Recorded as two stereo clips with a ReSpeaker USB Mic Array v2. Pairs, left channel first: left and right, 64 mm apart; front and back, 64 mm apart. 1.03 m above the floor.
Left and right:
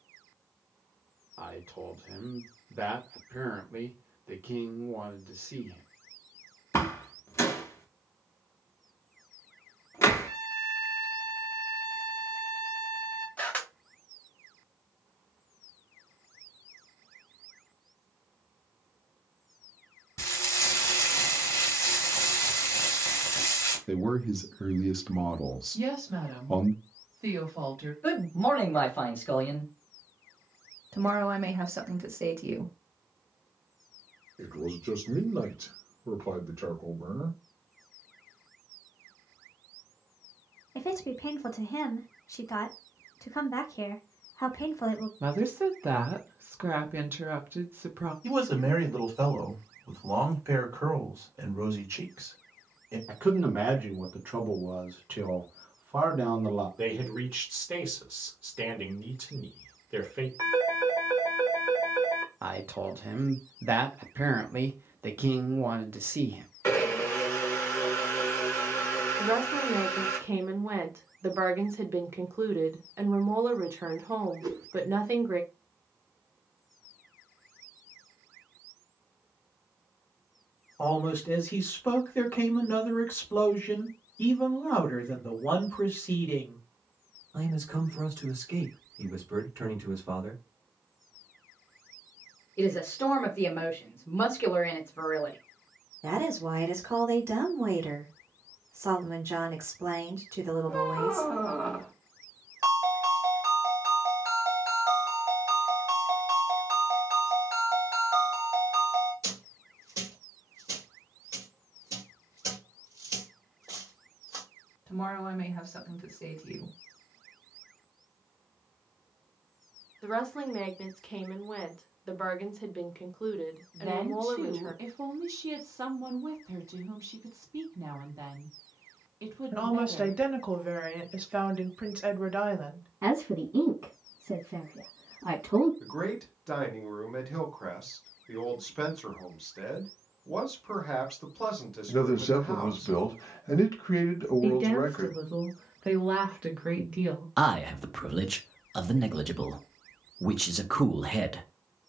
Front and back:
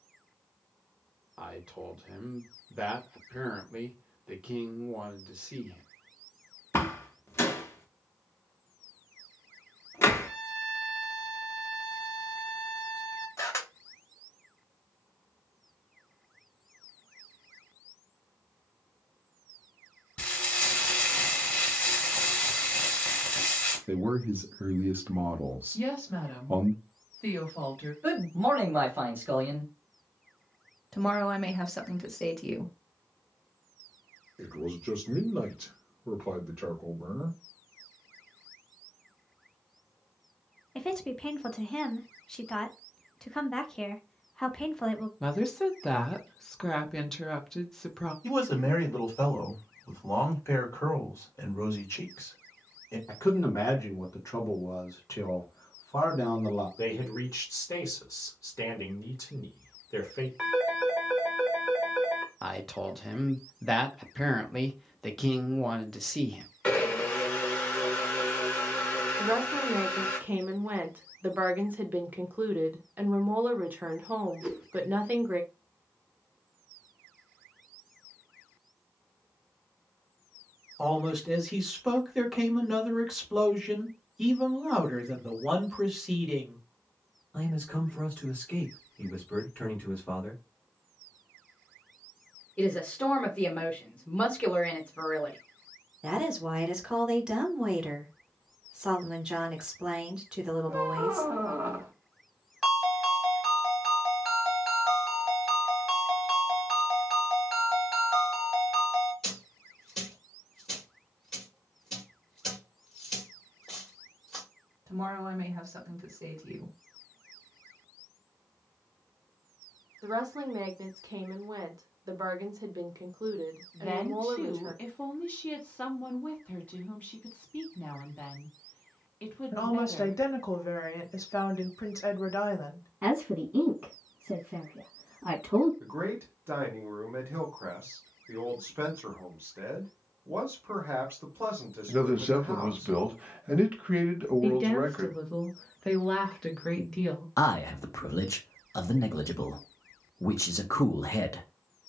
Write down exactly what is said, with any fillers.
I told him that apparently the king wanted to see him. They were his earliest models. Yes, madam. On Theofalter. Good morning, my fine scullion. Tomorrow I may have something to say to you. It was just midnight, replied the charcoal burner. If it's to be painful to him, she thought, to come back here, how painful it will... Mother said that, Scrap interrupted, surprised. He was a merry little fellow, with long fair curls and rosy cheeks. I couldn't imagine what the trouble was till far down the line. They had reached stasis, standing knee to knee, their fate. I told him that apparently the king wanted to see him. The rustling maggots came and went. The bargains had been concluded, and Romola returned home, but nothing great. Almost as he spoke, there came another explosion, even louder than the one preceding. Time has come for us to escape, he whispered, turning to his father. It is a storm of the emotions, muscular in its virility. That is why it is called a dumbwaiter, Solomon John explained to the little boys. Tomorrow I may have something to say to you. The rustling maggots came and went. The bargains had been concluded. And then, too, returned. If only she had someone with her to whom she could speak now and then, it would An be almost better. Identical variant is found in Prince Edward Island. As for the ink, said Feria, I told... The great dining room at Hillcrest, the old Spencer homestead, was perhaps the pleasantest. Another Zeppelin was built, and it created a world record. They danced a little. They laughed a great deal. I have the privilege of the negligible, which is a cool head.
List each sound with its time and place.
1.4 s a man speaking: 115° right, 0.8 m
6.7 s a door slam: 45° left, 0.6 m
10.2 s a trumpet: 105° right, 1.3 m
13.4 s a camera shutter: 30° left, 0.6 m
20.2 s frying: 65° left, 1.2 m
23.9 s a man speaking: 175° left, 0.5 m
25.7 s a woman speaking: 55° right, 1.2 m
28.0 s a man speaking: 140° left, 1.0 m
30.9 s a woman speaking: 85° right, 0.6 m
34.4 s a man speaking: 105° right, 1.0 m
40.8 s a woman speaking: 80° left, 0.5 m
45.2 s a woman speaking: 80° right, 0.6 m
48.2 s a man speaking: 45° right, 1.2 m
53.1 s a man speaking: 30° right, 1.4 m
56.8 s a man speaking: 30° right, 1.0 m
60.4 s a phone ringing: 100° right, 0.9 m
62.4 s a man speaking: 90° right, 0.5 m
66.6 s a blender: 60° left, 1.0 m
69.2 s a woman speaking: 125° right, 0.6 m
74.4 s a whoosh: 100° right, 0.6 m
80.8 s a man speaking: 100° left, 0.8 m
87.3 s a man speaking: 70° right, 1.3 m
92.6 s a woman speaking: 60° left, 0.9 m
96.0 s a woman speaking: 110° right, 0.8 m
100.7 s a squeak: 165° left, 0.6 m
102.6 s a ringtone: 95° right, 1.4 m
109.2 s a dropped coin: 85° right, 1.1 m
114.9 s a woman speaking: 170° left, 0.9 m
120.0 s a woman speaking: 170° left, 0.6 m
123.7 s a woman speaking: 65° right, 1.0 m
129.5 s a woman speaking: 20° right, 0.6 m
133.0 s a woman speaking: 120° right, 1.1 m
135.8 s a man speaking: 175° left, 1.0 m
141.9 s a man speaking: 115° left, 0.7 m
144.4 s a woman speaking: 65° right, 0.6 m
147.4 s a man speaking: straight ahead, 0.5 m